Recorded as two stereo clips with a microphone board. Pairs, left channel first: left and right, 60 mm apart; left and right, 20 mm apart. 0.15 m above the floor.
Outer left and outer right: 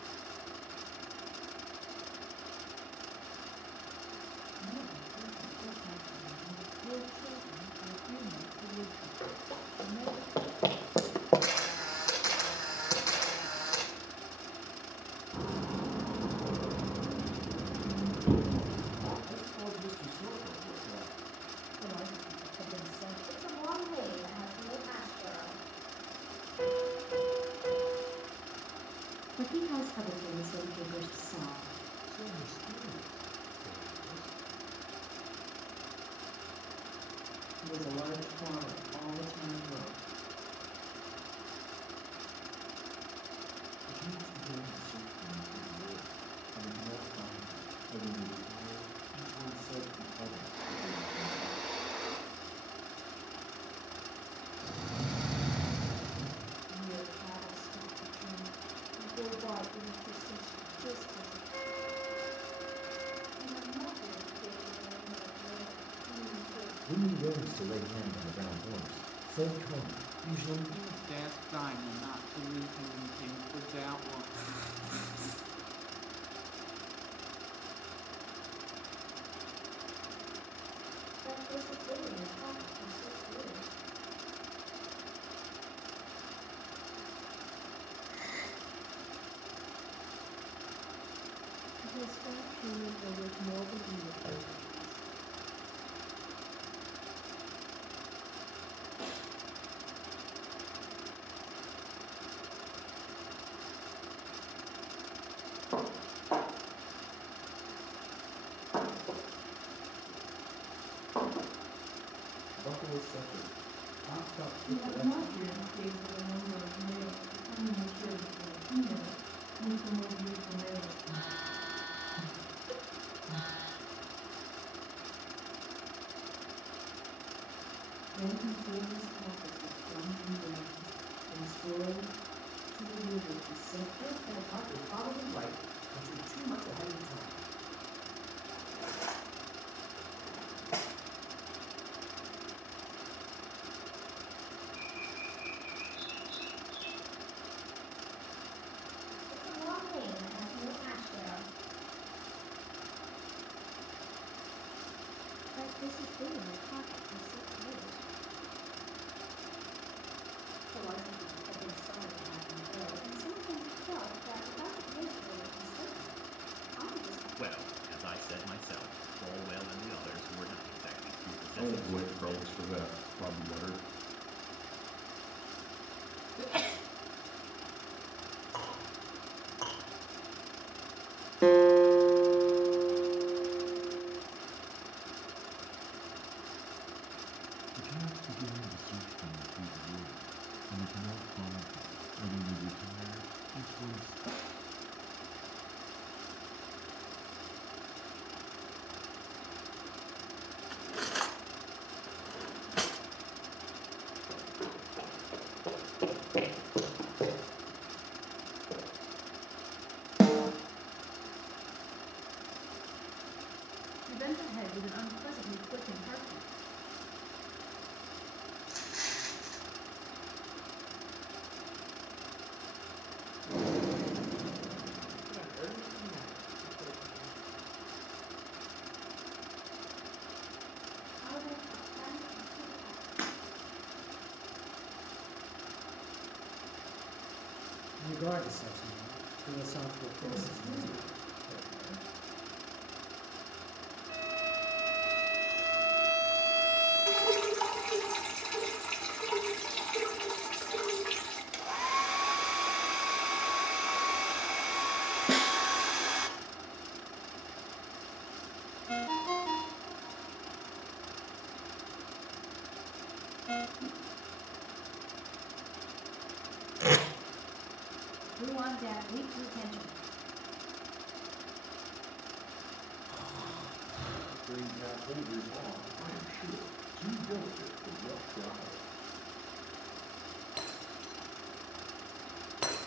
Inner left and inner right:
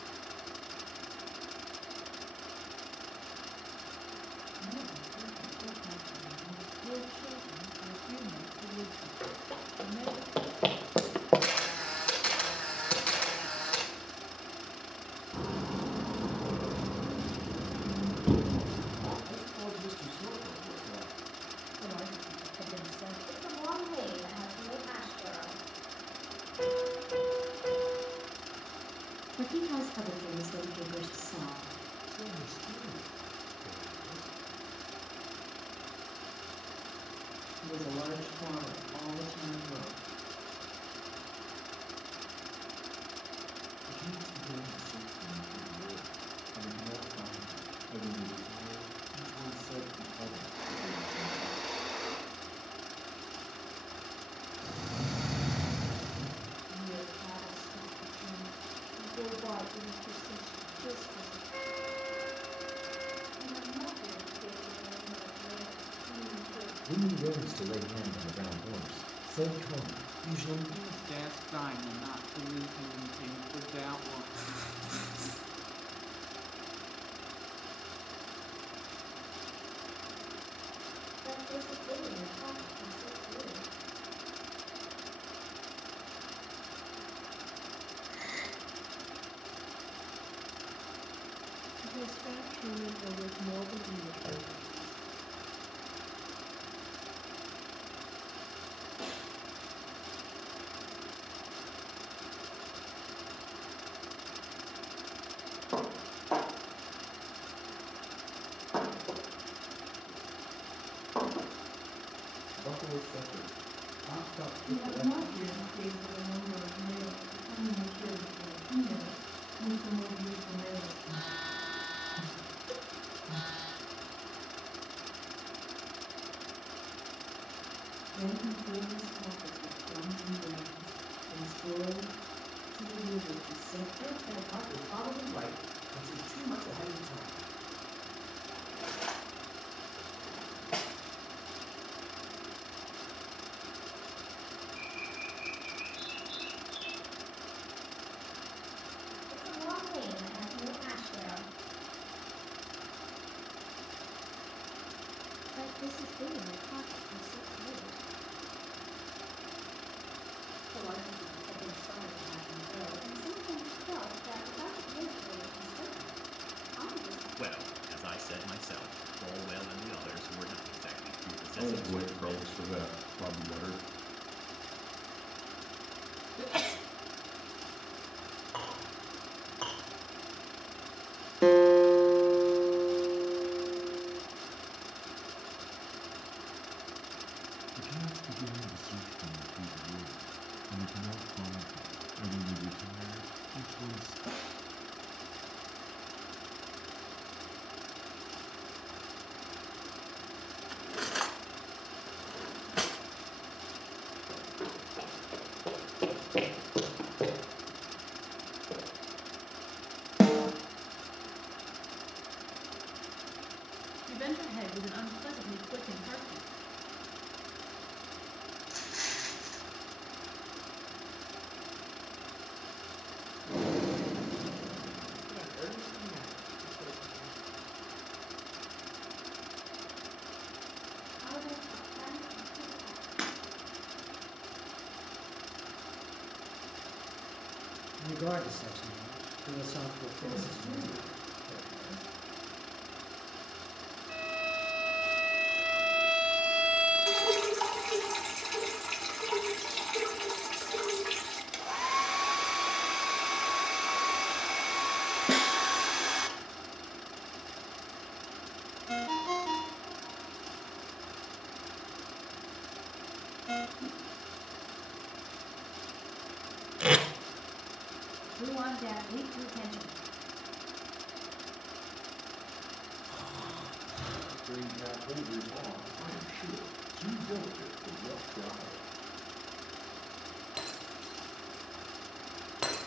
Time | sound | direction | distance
4.6 | a woman speaking | 25° right (ahead or behind) | 7 m
6.8 | a woman speaking | 60° left (ahead or behind) | 2 m
9.2 | running footsteps | 85° left | 4 m
11.4 | a camera shutter | 75° left (ahead or behind) | 5 m
15.3 | a door slam | 40° right (ahead or behind) | 3 m
19.3 | a man speaking | 30° right (ahead or behind) | 3.5 m
21.8 | a woman speaking | 55° left (ahead or behind) | 3 m
23.3 | a woman speaking | 40° left (ahead or behind) | 5.5 m
26.6 | a piano | 10° left (ahead or behind) | 8 m
29.4 | a woman speaking | 20° left (ahead or behind) | 1.9 m
32.1 | a man speaking | 10° left (ahead or behind) | 3 m
37.6 | a woman speaking | 40° left (ahead or behind) | 4 m
43.9 | a man speaking | 20° left (ahead or behind) | 3 m
50.5 | breathing | 5° right (ahead or behind) | 1.4 m
56.7 | a woman speaking | centre (ahead or behind) | 3 m
61.5 | a flute | 55° left (ahead or behind) | 0.7 m
63.4 | a woman speaking | 10° left (ahead or behind) | 7.5 m
66.9 | a man speaking | 30° right (ahead or behind) | 2 m
70.7 | a woman speaking | 15° right (ahead or behind) | 1.1 m
74.3 | writing | 30° right (ahead or behind) | 7.5 m
81.2 | a woman speaking | 20° right (ahead or behind) | 7 m
88.1 | a gasp | 10° left (ahead or behind) | 8 m
91.8 | a woman speaking | 65° left (ahead or behind) | 3 m
94.2 | a clunk | 35° right (ahead or behind) | 3 m
99.0 | a snare drum | 20° right (ahead or behind) | 3.5 m
105.7 | dishes clattering | 30° left (ahead or behind) | 4.5 m
112.6 | a man speaking | 35° left (ahead or behind) | 3 m
114.7 | a woman speaking | 25° right (ahead or behind) | 6.5 m
121.1 | a phone buzzing | 35° right (ahead or behind) | 8 m
122.7 | a cowbell | 20° right (ahead or behind) | 1.1 m
128.2 | a woman speaking | 5° right (ahead or behind) | 3 m
133.9 | a man speaking | 10° right (ahead or behind) | 9 m
138.5 | cutlery clinking | 55° left (ahead or behind) | 1.9 m
144.8 | a bird | 5° right (ahead or behind) | 6.5 m
149.3 | a woman speaking | 30° left (ahead or behind) | 4.5 m
155.6 | a woman speaking | 20° left (ahead or behind) | 1.6 m
160.7 | a woman speaking | 70° left (ahead or behind) | 4.5 m
167.4 | a man speaking | 30° left (ahead or behind) | 1.6 m
171.6 | a man speaking | 15° left (ahead or behind) | 1.4 m
176.4 | a sneeze | 20° right (ahead or behind) | 1.1 m
178.5 | a clink | 60° left (ahead or behind) | 4 m
181.4 | a guitar | 20° left (ahead or behind) | 1.1 m
187.8 | a man speaking | 30° right (ahead or behind) | 1.3 m
194.3 | a snare drum | 20° left (ahead or behind) | 4 m
200.7 | cutlery clinking | centre (ahead or behind) | 1.0 m
204.3 | running footsteps | 20° left (ahead or behind) | 3.5 m
210.2 | a snare drum | 5° right (ahead or behind) | 1.6 m
214.1 | a woman speaking | 50° left (ahead or behind) | 2 m
218.7 | an explosion | 5° right (ahead or behind) | 1.5 m
223.4 | breathing | 5° right (ahead or behind) | 6.5 m
225.3 | a woman speaking | 40° right (ahead or behind) | 3.5 m
231.2 | a woman speaking | 10° right (ahead or behind) | 6 m
233.2 | breaking glass | 35° right (ahead or behind) | 6 m
238.0 | a man speaking | 50° left (ahead or behind) | 2.5 m
240.1 | a man speaking | 25° right (ahead or behind) | 6.5 m
244.1 | a violin | 60° right (ahead or behind) | 0.6 m
247.1 | dripping | 15° left (ahead or behind) | 1.2 m
251.5 | a hair dryer | 10° right (ahead or behind) | 1.2 m
255.3 | a snare drum | centre (ahead or behind) | 0.9 m
258.9 | a ringtone | 20° left (ahead or behind) | 0.6 m
263.8 | a whoosh | 25° right (ahead or behind) | 9 m
266.8 | tape being pulled | 55° right (ahead or behind) | 0.9 m
268.2 | a woman speaking | 20° left (ahead or behind) | 1.8 m
273.1 | snoring | 15° right (ahead or behind) | 10 m
274.5 | a man speaking | 25° left (ahead or behind) | 2.5 m
280.6 | breaking glass | 20° right (ahead or behind) | 2 m